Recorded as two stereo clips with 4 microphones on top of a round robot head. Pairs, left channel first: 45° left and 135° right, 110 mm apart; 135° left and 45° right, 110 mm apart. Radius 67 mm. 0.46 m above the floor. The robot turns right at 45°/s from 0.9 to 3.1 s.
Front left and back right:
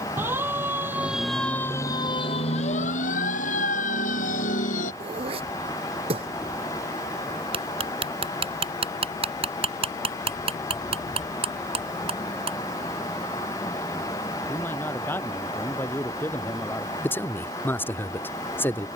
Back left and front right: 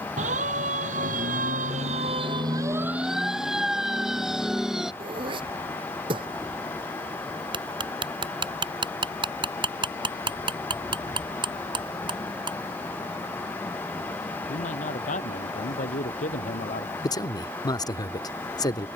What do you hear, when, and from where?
0.2 s a siren: 60° right; by 4.9 s 40° left
5.0 s throat clearing: 95° right
7.5 s cutlery clinking: 95° right
14.5 s a man speaking: 120° left
17.0 s a man speaking: 105° left